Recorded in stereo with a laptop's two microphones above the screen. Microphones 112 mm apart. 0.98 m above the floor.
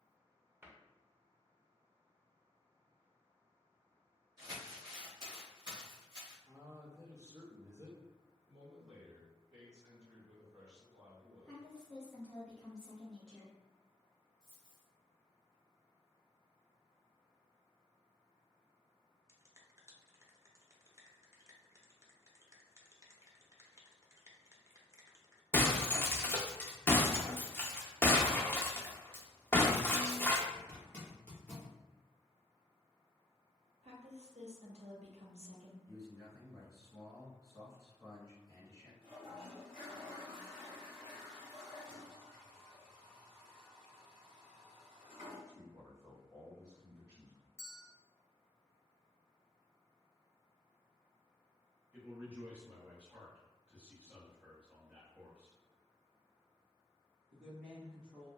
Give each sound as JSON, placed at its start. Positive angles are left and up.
{"t": 0.6, "sound": "a cupboard door", "side_deg": -20, "distance_m": 0.5}
{"t": 4.4, "sound": "crumpling", "side_deg": -40, "distance_m": 1.1}
{"t": 6.5, "sound": "a man speaking", "side_deg": -30, "distance_m": 0.5}
{"t": 8.5, "sound": "a man speaking", "side_deg": -50, "distance_m": 0.8}
{"t": 11.4, "sound": "a woman speaking", "side_deg": 5, "distance_m": 0.6}
{"t": 14.4, "sound": "a dropped coin", "side_deg": 30, "distance_m": 1.5}
{"t": 19.3, "sound": "a finger snap", "side_deg": -25, "distance_m": 0.5}
{"t": 25.5, "sound": "breaking glass", "side_deg": 20, "distance_m": 0.5}
{"t": 30.5, "sound": "a zipper", "side_deg": 15, "distance_m": 0.9}
{"t": 33.8, "sound": "a woman speaking", "side_deg": -70, "distance_m": 0.6}
{"t": 35.9, "sound": "a man speaking", "side_deg": 25, "distance_m": 1.5}
{"t": 39.0, "sound": "a toilet flushing", "side_deg": -45, "distance_m": 1.4}
{"t": 45.5, "sound": "a man speaking", "side_deg": -35, "distance_m": 0.7}
{"t": 47.6, "sound": "a bell", "side_deg": -25, "distance_m": 0.5}
{"t": 51.9, "sound": "a man speaking", "side_deg": -10, "distance_m": 0.8}
{"t": 57.3, "sound": "a woman speaking", "side_deg": 5, "distance_m": 1.4}